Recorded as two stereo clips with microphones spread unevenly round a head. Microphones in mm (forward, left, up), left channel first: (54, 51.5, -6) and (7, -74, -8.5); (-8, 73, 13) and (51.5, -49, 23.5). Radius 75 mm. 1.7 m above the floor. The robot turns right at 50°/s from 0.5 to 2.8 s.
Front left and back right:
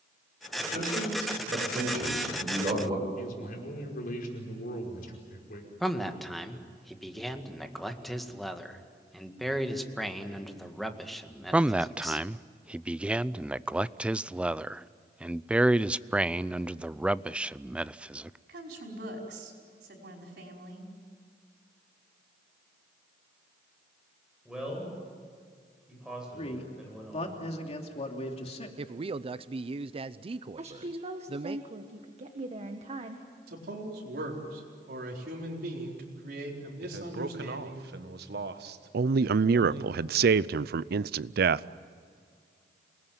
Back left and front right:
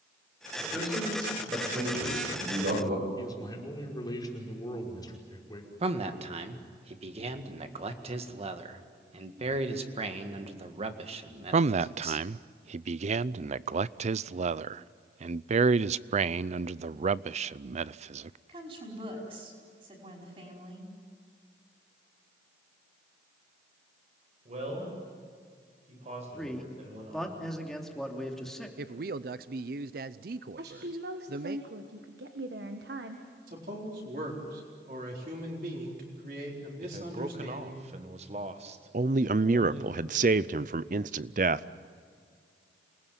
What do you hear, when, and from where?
0.6 s a man speaking: 165° right, 7.5 m; by 3.1 s 55° right, 7.5 m
3.2 s a man speaking: 50° left, 5 m
5.8 s a man speaking: 20° right, 1.9 m
11.5 s a man speaking: 30° right, 0.5 m
18.5 s a woman speaking: 120° right, 5.5 m
24.4 s a man speaking: 25° right, 9.5 m
26.4 s a man speaking: 25° left, 3 m
28.8 s a man speaking: 65° right, 0.6 m
30.6 s a woman speaking: 70° right, 1.6 m
33.5 s a man speaking: 100° right, 4.5 m
36.8 s a man speaking: 115° right, 1.5 m
38.9 s a man speaking: 105° right, 0.6 m